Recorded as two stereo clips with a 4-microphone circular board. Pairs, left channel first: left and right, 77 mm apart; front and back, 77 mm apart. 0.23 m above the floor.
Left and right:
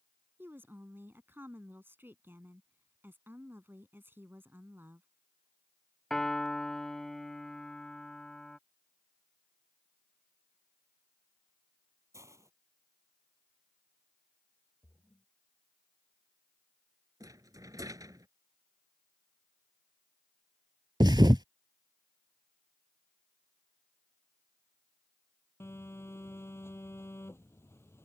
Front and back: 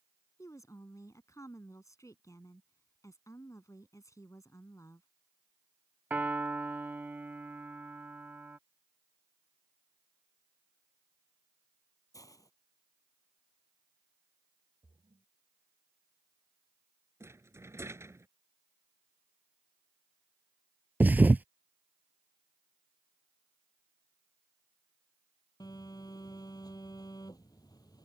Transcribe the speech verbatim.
He was only a common little street gamin, as unlovely as he was unloved.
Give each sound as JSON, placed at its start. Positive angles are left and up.
{"t": 0.4, "sound": "a woman speaking", "azimuth_deg": -35}
{"t": 6.1, "sound": "a piano", "azimuth_deg": 165}
{"t": 12.1, "sound": "a hiss", "azimuth_deg": -40}
{"t": 14.8, "sound": "a splash", "azimuth_deg": 165}
{"t": 17.2, "sound": "a rattle", "azimuth_deg": -130}
{"t": 21.0, "sound": "a thud", "azimuth_deg": -115}
{"t": 25.6, "sound": "a phone buzzing", "azimuth_deg": 35}